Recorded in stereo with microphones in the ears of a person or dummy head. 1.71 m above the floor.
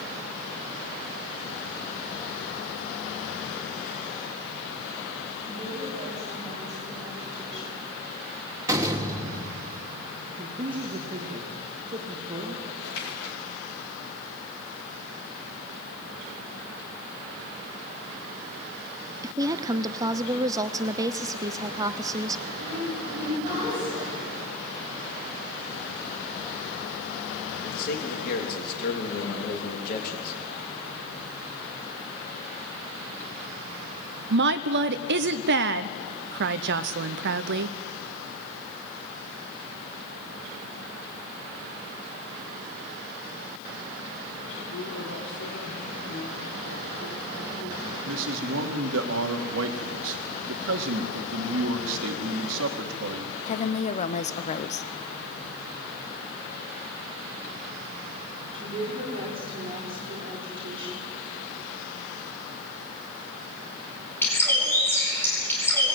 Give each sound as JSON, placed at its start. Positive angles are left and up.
{"t": 5.4, "sound": "a woman speaking", "side_deg": -35, "distance_m": 7.5}
{"t": 8.7, "sound": "a door slam", "side_deg": -15, "distance_m": 2.5}
{"t": 10.3, "sound": "a man speaking", "side_deg": -25, "distance_m": 2.5}
{"t": 12.8, "sound": "a splash", "side_deg": 90, "distance_m": 4.5}
{"t": 19.2, "sound": "a woman speaking", "side_deg": -20, "distance_m": 0.7}
{"t": 22.6, "sound": "a woman speaking", "side_deg": -30, "distance_m": 8.5}
{"t": 27.6, "sound": "a man speaking", "side_deg": 55, "distance_m": 3.5}
{"t": 34.3, "sound": "a woman speaking", "side_deg": -60, "distance_m": 0.7}
{"t": 44.7, "sound": "a man speaking", "side_deg": 70, "distance_m": 3.5}
{"t": 48.1, "sound": "a man speaking", "side_deg": -75, "distance_m": 1.7}
{"t": 53.5, "sound": "a woman speaking", "side_deg": 35, "distance_m": 0.8}
{"t": 58.5, "sound": "a woman speaking", "side_deg": -25, "distance_m": 6.0}
{"t": 64.2, "sound": "a bird", "side_deg": 10, "distance_m": 5.0}